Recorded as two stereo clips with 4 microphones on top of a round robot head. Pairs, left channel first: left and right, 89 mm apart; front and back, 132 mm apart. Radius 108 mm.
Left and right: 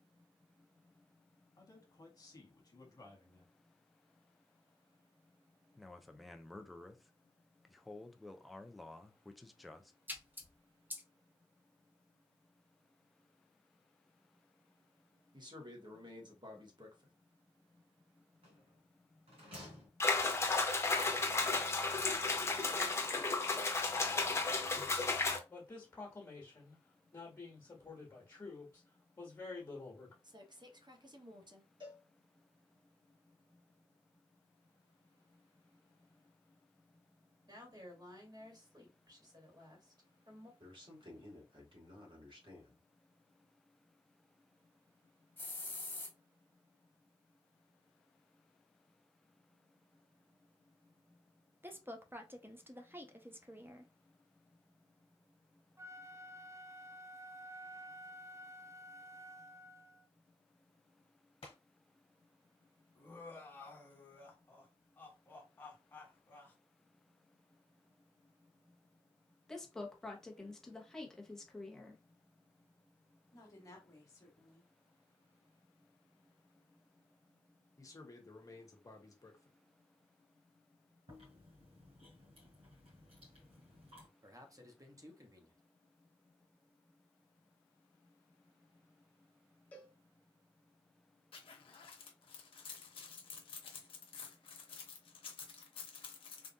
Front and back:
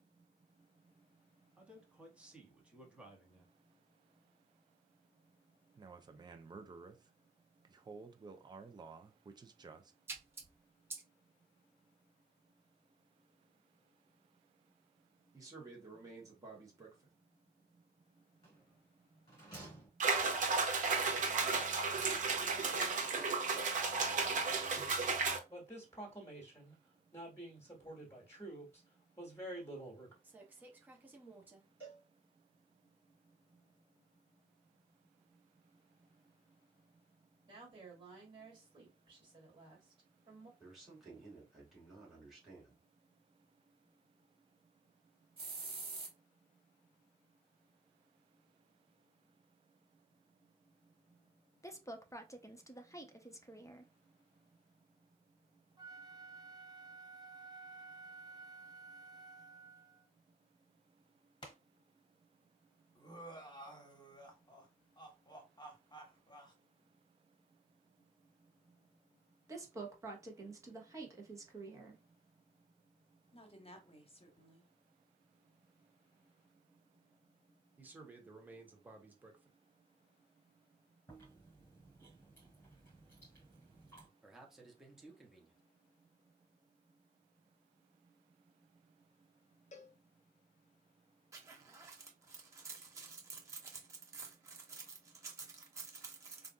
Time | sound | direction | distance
1.6 | a man speaking | 105° left | 1.5 m
5.8 | a man speaking | straight behind | 0.7 m
10.1 | a splash | 135° right | 0.8 m
15.3 | a man speaking | 115° right | 1.6 m
18.4 | a rattle | 65° right | 1.5 m
20.0 | a splash | 150° left | 0.8 m
25.5 | a man speaking | 55° left | 1.4 m
30.2 | a woman speaking | 105° right | 0.8 m
31.8 | a cowbell | 110° right | 2.5 m
37.5 | a woman speaking | 125° right | 2.5 m
40.6 | a man speaking | 95° right | 2.0 m
45.4 | a hiss | 150° left | 1.9 m
51.6 | a woman speaking | 45° right | 0.6 m
55.8 | a flute | 135° right | 0.6 m
61.4 | a pop | 50° left | 1.2 m
63.0 | laughter | 35° left | 1.3 m
69.5 | a woman speaking | 165° left | 1.1 m
73.3 | a woman speaking | 40° left | 1.1 m
77.8 | a man speaking | 110° left | 1.2 m
81.1 | chewing | 75° right | 2 m
84.2 | a man speaking | 95° right | 1.0 m
89.7 | a cowbell | 20° left | 0.6 m
91.3 | a zipper | 110° left | 0.8 m